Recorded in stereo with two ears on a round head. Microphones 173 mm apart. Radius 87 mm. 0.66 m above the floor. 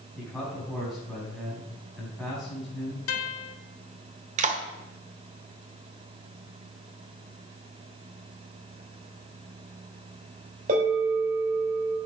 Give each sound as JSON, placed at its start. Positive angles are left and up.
{"t": 0.1, "sound": "a man speaking", "side_deg": 0, "distance_m": 4.5}
{"t": 3.1, "sound": "a guitar", "side_deg": 75, "distance_m": 1.5}
{"t": 4.4, "sound": "a clap", "side_deg": -40, "distance_m": 1.3}
{"t": 10.7, "sound": "a bell", "side_deg": -35, "distance_m": 4.0}